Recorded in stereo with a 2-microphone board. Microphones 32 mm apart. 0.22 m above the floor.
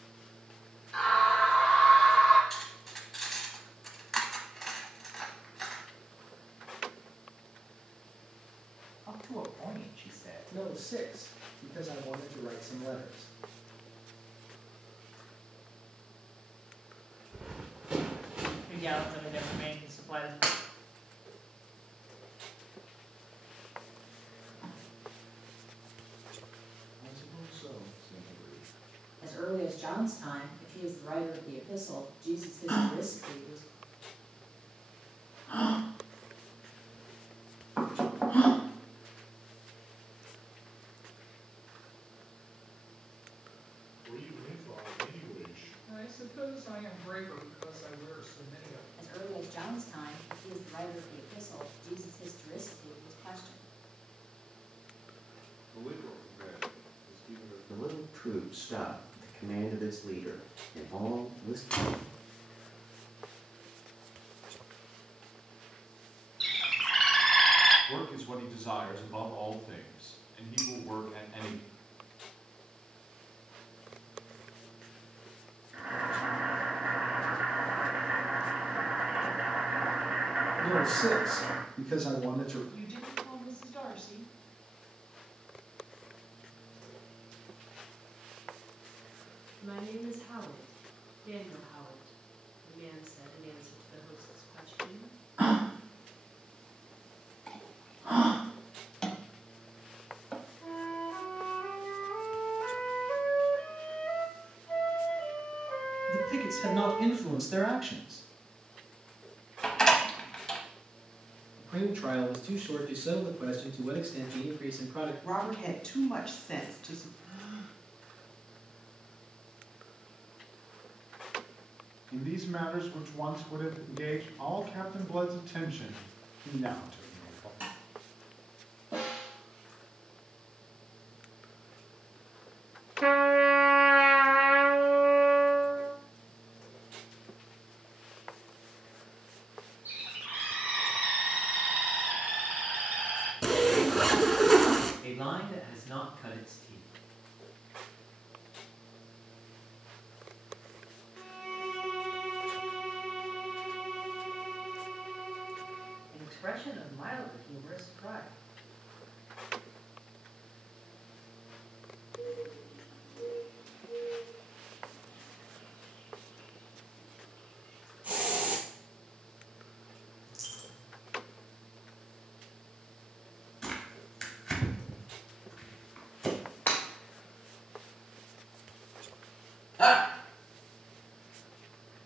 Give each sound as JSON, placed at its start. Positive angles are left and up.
{"t": 0.9, "sound": "a scream", "side_deg": 15, "distance_m": 1.6}
{"t": 2.5, "sound": "cutlery clinking", "side_deg": 5, "distance_m": 0.8}
{"t": 9.1, "sound": "a man speaking", "side_deg": -25, "distance_m": 1.3}
{"t": 10.5, "sound": "a man speaking", "side_deg": -5, "distance_m": 0.9}
{"t": 17.3, "sound": "running footsteps", "side_deg": -20, "distance_m": 0.8}
{"t": 18.7, "sound": "a man speaking", "side_deg": 10, "distance_m": 1.0}
{"t": 20.4, "sound": "breaking glass", "side_deg": -75, "distance_m": 2.5}
{"t": 24.6, "sound": "tape being pulled", "side_deg": 45, "distance_m": 1.6}
{"t": 27.0, "sound": "a man speaking", "side_deg": -40, "distance_m": 1.7}
{"t": 29.2, "sound": "a woman speaking", "side_deg": -20, "distance_m": 1.4}
{"t": 32.7, "sound": "a gasp", "side_deg": 65, "distance_m": 0.9}
{"t": 37.8, "sound": "knocking", "side_deg": -20, "distance_m": 0.9}
{"t": 44.0, "sound": "a man speaking", "side_deg": -20, "distance_m": 1.9}
{"t": 45.9, "sound": "a woman speaking", "side_deg": 10, "distance_m": 2.5}
{"t": 49.0, "sound": "a woman speaking", "side_deg": 25, "distance_m": 1.2}
{"t": 55.7, "sound": "a man speaking", "side_deg": -60, "distance_m": 3.0}
{"t": 57.7, "sound": "a man speaking", "side_deg": -5, "distance_m": 1.9}
{"t": 61.7, "sound": "a gunshot", "side_deg": 40, "distance_m": 0.5}
{"t": 66.4, "sound": "a bird", "side_deg": 10, "distance_m": 0.7}
{"t": 67.9, "sound": "a man speaking", "side_deg": 35, "distance_m": 1.1}
{"t": 70.6, "sound": "dishes clattering", "side_deg": -20, "distance_m": 0.9}
{"t": 75.7, "sound": "boiling", "side_deg": -70, "distance_m": 2.0}
{"t": 80.6, "sound": "a man speaking", "side_deg": 20, "distance_m": 1.1}
{"t": 82.7, "sound": "a woman speaking", "side_deg": 35, "distance_m": 1.7}
{"t": 89.6, "sound": "a woman speaking", "side_deg": -50, "distance_m": 2.5}
{"t": 95.4, "sound": "a gasp", "side_deg": -80, "distance_m": 3.0}
{"t": 97.5, "sound": "a clink", "side_deg": 20, "distance_m": 0.6}
{"t": 100.6, "sound": "a flute", "side_deg": 40, "distance_m": 0.9}
{"t": 106.1, "sound": "a man speaking", "side_deg": -10, "distance_m": 1.3}
{"t": 109.6, "sound": "a door slam", "side_deg": 20, "distance_m": 0.8}
{"t": 111.6, "sound": "a man speaking", "side_deg": -55, "distance_m": 1.7}
{"t": 115.2, "sound": "a woman speaking", "side_deg": 25, "distance_m": 1.2}
{"t": 117.2, "sound": "a gasp", "side_deg": -55, "distance_m": 2.0}
{"t": 122.1, "sound": "a man speaking", "side_deg": -20, "distance_m": 1.2}
{"t": 127.6, "sound": "tapping", "side_deg": -75, "distance_m": 2.0}
{"t": 128.9, "sound": "a snare drum", "side_deg": -80, "distance_m": 2.5}
{"t": 133.0, "sound": "a trumpet", "side_deg": -30, "distance_m": 0.6}
{"t": 139.8, "sound": "a bird", "side_deg": -85, "distance_m": 1.3}
{"t": 143.4, "sound": "a zipper", "side_deg": 5, "distance_m": 0.5}
{"t": 145.0, "sound": "a man speaking", "side_deg": 25, "distance_m": 1.1}
{"t": 151.2, "sound": "a violin", "side_deg": -5, "distance_m": 1.8}
{"t": 156.1, "sound": "a man speaking", "side_deg": 0, "distance_m": 1.6}
{"t": 162.2, "sound": "a bird", "side_deg": 80, "distance_m": 0.9}
{"t": 168.0, "sound": "a hiss", "side_deg": -50, "distance_m": 1.3}
{"t": 170.3, "sound": "a dropped coin", "side_deg": 0, "distance_m": 0.8}
{"t": 173.6, "sound": "tearing paper", "side_deg": 10, "distance_m": 1.3}
{"t": 176.7, "sound": "breaking glass", "side_deg": 70, "distance_m": 1.6}
{"t": 179.8, "sound": "a shout", "side_deg": 35, "distance_m": 1.6}